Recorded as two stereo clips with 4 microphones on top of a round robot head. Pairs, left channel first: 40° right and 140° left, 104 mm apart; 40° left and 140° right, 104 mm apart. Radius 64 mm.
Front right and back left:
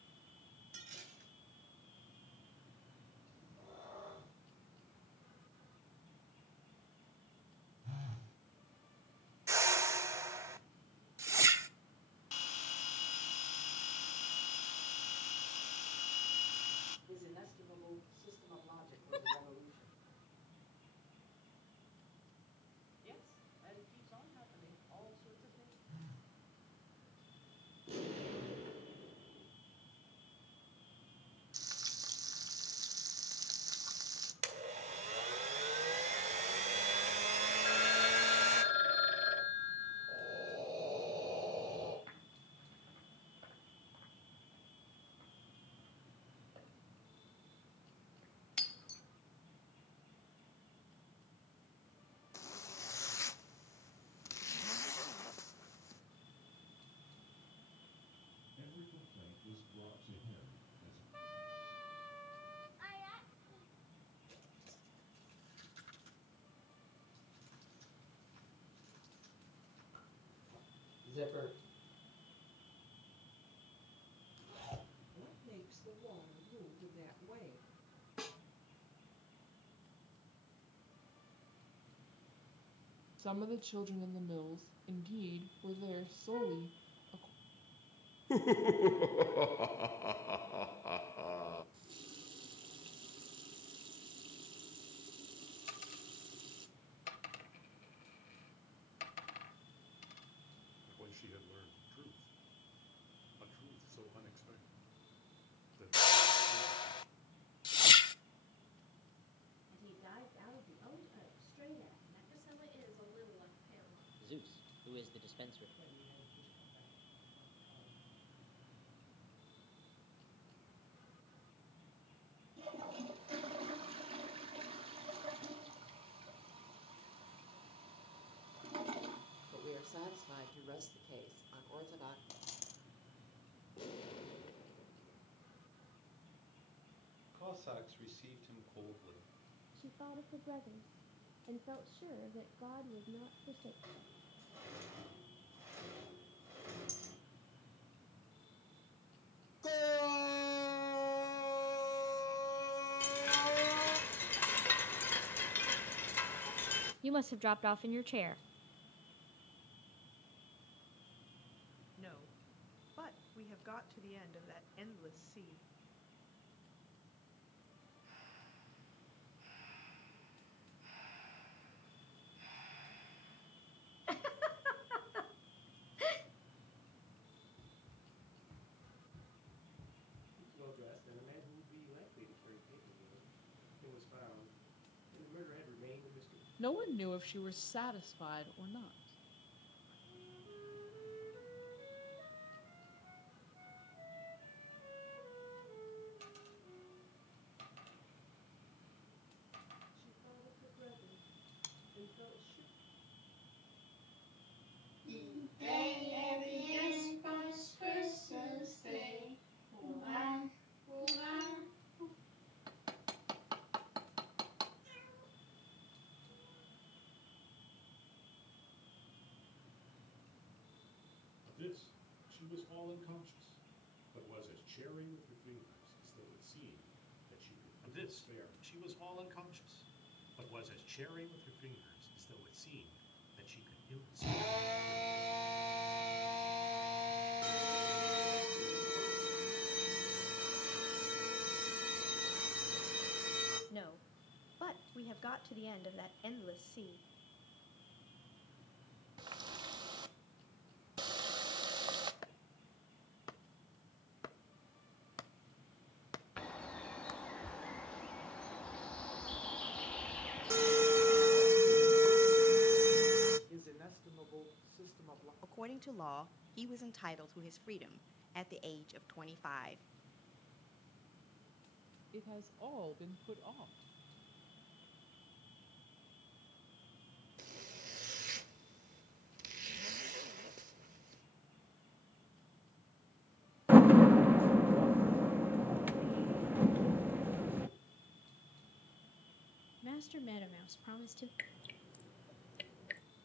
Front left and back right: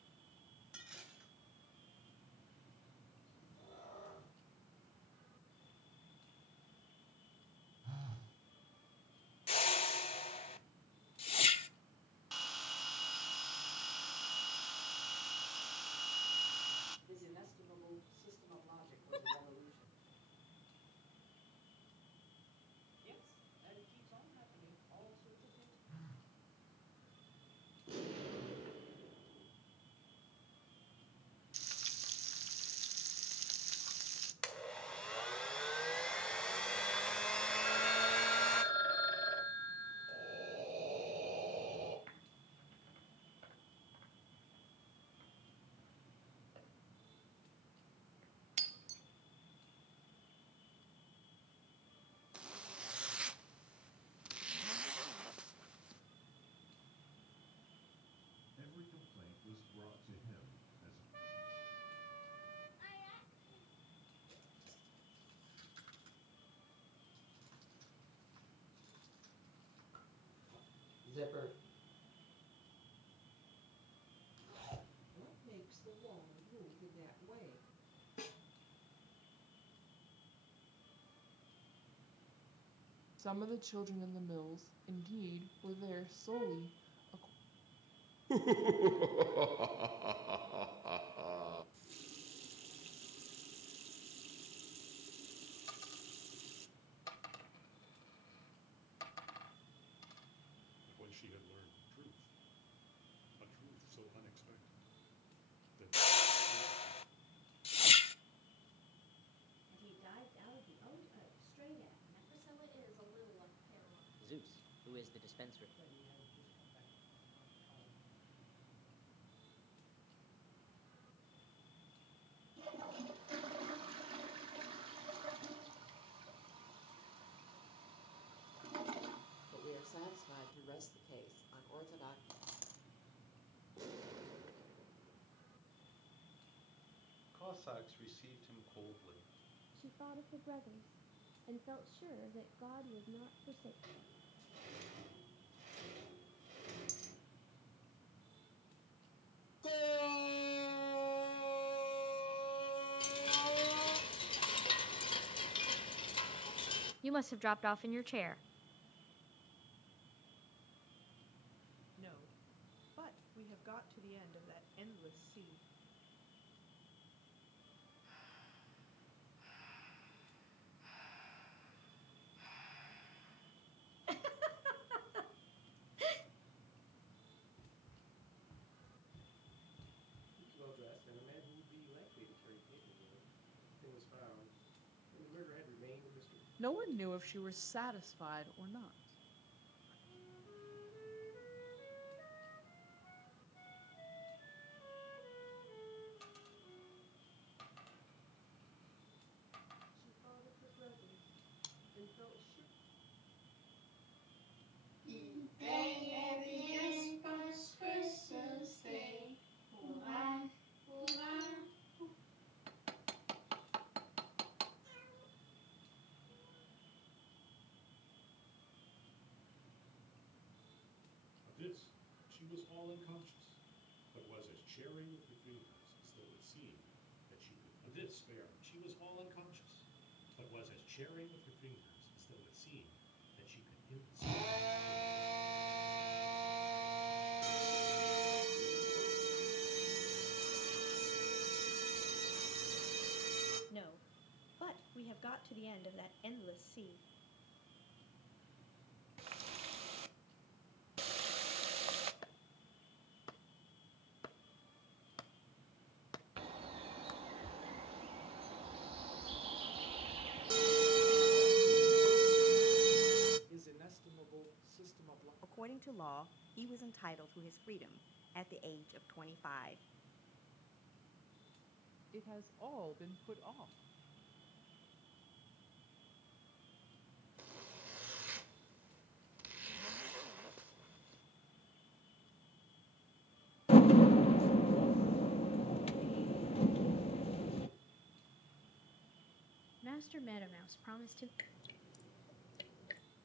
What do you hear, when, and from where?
0.7 s dishes clattering: 135° left, 3 m
3.3 s a cat meowing: 75° left, 3 m
7.8 s a phone buzzing: 170° left, 3 m
9.5 s a whoosh: 80° left, 0.7 m
12.3 s a bell: 55° right, 0.8 m
17.1 s a man speaking: 175° right, 9 m
19.1 s a giggle: straight ahead, 0.5 m
23.0 s a woman speaking: 135° right, 6.5 m
25.9 s a phone buzzing: 120° left, 3.5 m
27.9 s an explosion: 175° left, 5.5 m
31.5 s frying: 160° right, 1.1 m
34.4 s a blender: 120° left, 1.7 m
37.6 s a phone ringing: 20° right, 3 m
40.1 s breathing: 160° right, 4.5 m
42.1 s typing on a keyboard: 175° right, 5 m
48.6 s breaking glass: 120° right, 1.8 m
52.3 s a zipper: 70° right, 0.5 m
58.6 s a man speaking: 165° left, 5.5 m
61.1 s a trumpet: 135° right, 1.6 m
62.8 s a child speaking: 65° left, 1.8 m
64.3 s tearing paper: 175° left, 9 m
69.9 s a zipper: 175° left, 5 m
75.1 s a woman speaking: 175° left, 7.5 m
78.2 s a snare drum: 55° left, 3 m
83.2 s a woman speaking: 170° left, 1.7 m
86.3 s a flute: 175° right, 6.5 m
88.3 s laughter: 95° right, 0.8 m
91.7 s a running tap: 170° right, 1.1 m
95.7 s a dropped coin: 20° right, 2.5 m
100.9 s a man speaking: 155° right, 3 m
105.9 s a whoosh: 10° left, 0.6 m
109.7 s a woman speaking: 165° right, 8 m
112.3 s a woman speaking: 165° left, 6.5 m
114.2 s a man speaking: 165° left, 1.1 m
115.8 s a man speaking: 150° left, 7 m
122.6 s a toilet flushing: straight behind, 1.2 m
129.5 s a woman speaking: 90° left, 2.5 m
132.3 s a dropped coin: 65° right, 2.5 m
133.8 s an explosion: 85° right, 0.9 m
137.3 s a man speaking: 135° left, 5 m
139.8 s a woman speaking: straight behind, 1.1 m
143.8 s a sliding door: 150° right, 3.5 m
149.6 s a shout: 10° left, 1.4 m
153.0 s a chime: 25° left, 0.6 m
157.0 s a woman speaking: 130° left, 0.5 m
162.0 s a woman speaking: 130° right, 1.5 m
168.0 s breathing: 125° left, 6 m
174.1 s a giggle: 115° right, 2 m
177.6 s running footsteps: 95° left, 3.5 m; by 180.3 s 110° left, 4.5 m
180.4 s a man speaking: 175° left, 9 m
186.6 s a woman speaking: 80° right, 1.1 m
190.1 s a flute: 105° left, 5.5 m
196.2 s a dropped coin: 125° left, 5.5 m
199.9 s a woman speaking: 165° left, 9 m
201.6 s chewing: 25° left, 1.3 m
205.1 s singing: straight behind, 9 m
211.1 s breaking glass: 130° left, 3 m
212.7 s hammering: 170° right, 1.6 m
214.8 s a cat meowing: 160° left, 3.5 m
221.4 s a man speaking: 175° right, 6 m
227.8 s a man speaking: 55° left, 3 m
234.2 s a drill: straight behind, 7 m
237.4 s an alarm: 140° right, 3 m
243.7 s a woman speaking: 5° left, 1.5 m
249.2 s a running tap: 170° right, 0.9 m
252.2 s chopping: 5° left, 1.0 m
256.4 s a bird: 120° right, 1.6 m
260.5 s an alarm: 155° right, 0.7 m
263.5 s a man speaking: 145° right, 2.5 m
265.4 s a woman speaking: 40° left, 0.8 m
272.1 s a woman speaking: 150° left, 0.6 m
277.4 s a zipper: 145° left, 0.8 m
283.7 s a door slam: 70° left, 0.9 m
289.8 s a woman speaking: 35° right, 1.6 m
291.4 s dripping: 25° left, 0.8 m